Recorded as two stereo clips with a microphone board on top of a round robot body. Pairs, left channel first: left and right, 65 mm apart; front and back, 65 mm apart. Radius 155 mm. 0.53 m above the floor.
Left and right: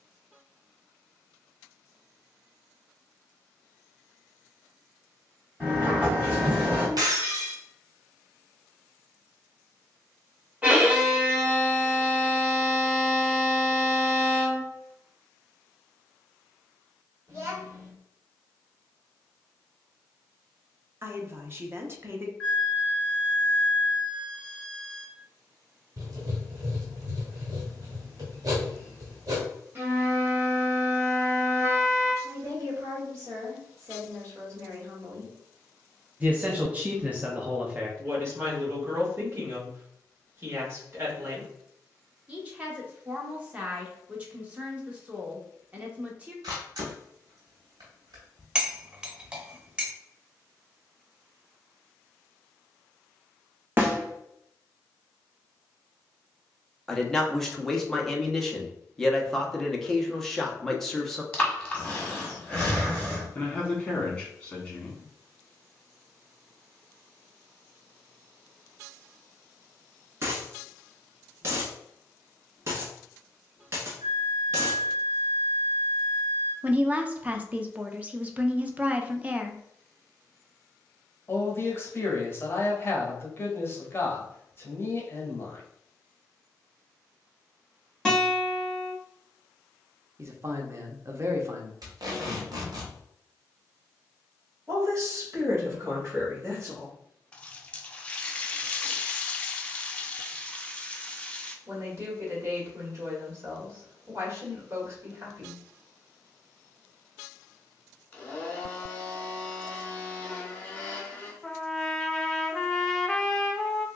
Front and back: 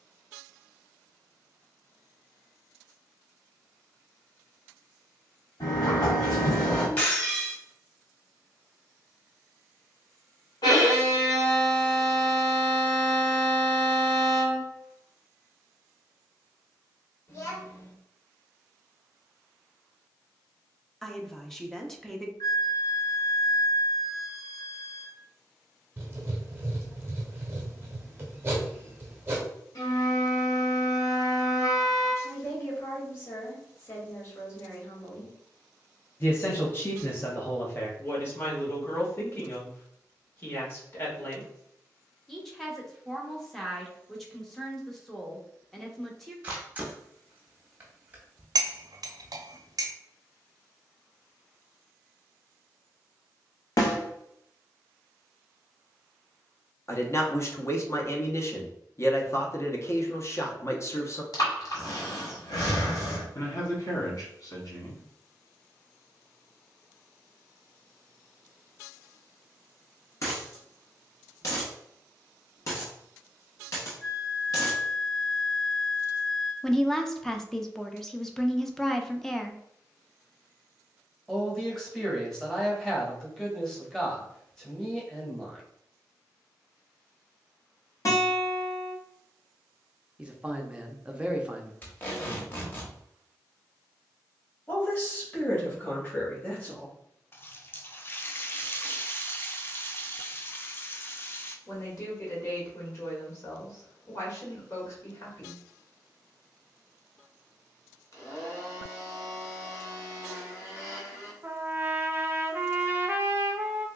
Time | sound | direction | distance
5.6 | a sliding door | 20° right | 1.9 m
7.0 | breaking glass | 65° right | 1.3 m
10.6 | a violin | 20° right | 1.4 m
17.3 | a child speaking | 45° right | 1.9 m
21.0 | a woman speaking | 85° right | 0.9 m
22.4 | a flute | 15° left | 1.0 m
26.0 | writing | 125° right | 0.9 m
29.8 | a flute | 35° right | 1.2 m
32.2 | a woman speaking | 50° right | 1.9 m
36.2 | a man speaking | 35° right | 0.8 m
38.0 | a woman speaking | 50° right | 1.8 m
42.3 | a woman speaking | 80° right | 1.2 m
46.4 | a camera shutter | 120° right | 0.6 m
48.5 | cutlery clinking | 165° right | 0.5 m
53.8 | a snare drum | 35° right | 1.0 m
56.9 | a man speaking | 5° left | 1.0 m
61.3 | breathing | 15° left | 1.4 m
63.4 | a man speaking | 15° left | 1.7 m
70.2 | a dropped coin | 40° right | 0.9 m
74.0 | a flute | 95° right | 1.1 m
76.6 | a woman speaking | 75° right | 0.6 m
81.3 | a man speaking | 75° left | 1.4 m
88.0 | a guitar | 10° left | 1.8 m
90.2 | a man speaking | 115° right | 0.8 m
91.8 | tape being pulled | 65° right | 0.9 m
94.7 | a woman speaking | 55° right | 1.9 m
97.3 | a running tap | 25° left | 0.6 m
101.7 | a woman speaking | 45° right | 1.9 m
108.1 | a blender | 25° left | 1.2 m
111.4 | a trumpet | 165° left | 0.6 m